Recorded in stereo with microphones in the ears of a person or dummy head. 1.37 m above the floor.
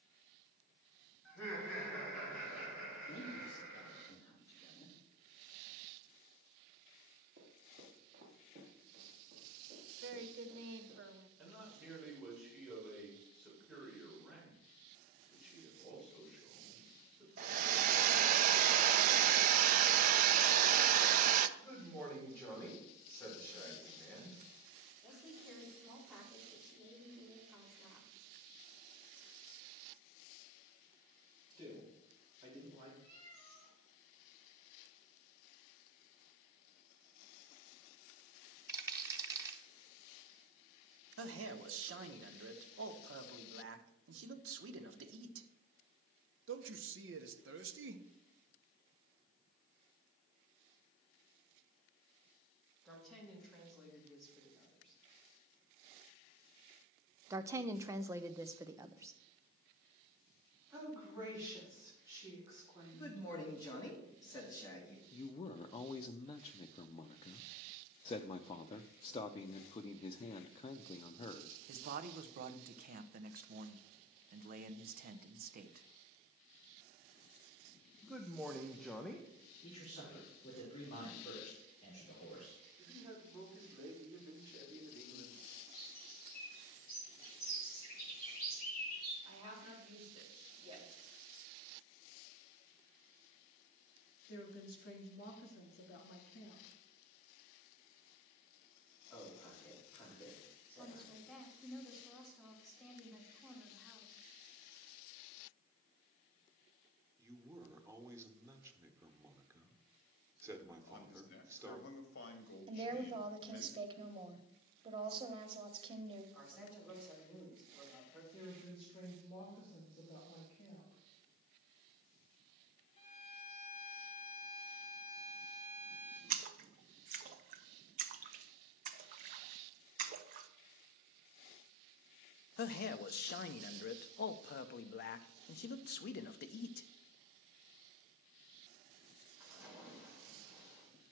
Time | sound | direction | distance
1.2 | laughter | 15° left (ahead or behind) | 3.5 m
3.1 | a man speaking | 25° left (ahead or behind) | 3 m
7.4 | footsteps | 45° right (ahead or behind) | 2.5 m
10.0 | a woman speaking | 75° right (ahead or behind) | 1.3 m
11.4 | a man speaking | centre (ahead or behind) | 5 m
17.4 | a hair dryer | 50° right (ahead or behind) | 0.6 m
21.6 | a man speaking | 15° left (ahead or behind) | 4.5 m
25.0 | a woman speaking | centre (ahead or behind) | 4 m
31.5 | a man speaking | 20° right (ahead or behind) | 4 m
33.0 | a cat meowing | 30° left (ahead or behind) | 4.5 m
38.7 | a rattle | 20° right (ahead or behind) | 1.4 m
41.2 | a man speaking | 85° right | 1.2 m
46.5 | a man speaking | 65° right (ahead or behind) | 1.1 m
52.9 | a woman speaking | 5° left (ahead or behind) | 2.5 m
57.3 | a woman speaking | 15° right (ahead or behind) | 0.6 m
60.7 | a woman speaking | 15° right (ahead or behind) | 3 m
62.9 | a man speaking | 20° left (ahead or behind) | 2.0 m
65.1 | a man speaking | 25° left (ahead or behind) | 0.5 m
71.7 | a man speaking | 50° right (ahead or behind) | 0.7 m
78.0 | a man speaking | 5° left (ahead or behind) | 0.7 m
79.6 | a man speaking | 35° left (ahead or behind) | 3.5 m
82.8 | a man speaking | 15° right (ahead or behind) | 3.5 m
85.7 | a bird | 55° left (ahead or behind) | 3 m
89.2 | a woman speaking | 25° right (ahead or behind) | 3 m
94.3 | a woman speaking | 65° left (ahead or behind) | 2.5 m
99.1 | a man speaking | 15° left (ahead or behind) | 4 m
100.8 | a woman speaking | 5° left (ahead or behind) | 2 m
107.2 | a man speaking | 20° right (ahead or behind) | 1.1 m
110.8 | a man speaking | 65° left (ahead or behind) | 1.5 m
112.7 | a woman speaking | 35° right (ahead or behind) | 1.2 m
116.3 | a man speaking | 5° right (ahead or behind) | 6 m
118.3 | a woman speaking | 35° left (ahead or behind) | 2 m
123.0 | a violin | 35° left (ahead or behind) | 1.4 m
126.3 | a splash | 50° right (ahead or behind) | 0.6 m
132.6 | a man speaking | 60° left (ahead or behind) | 0.6 m
139.4 | a splash | 5° right (ahead or behind) | 3.5 m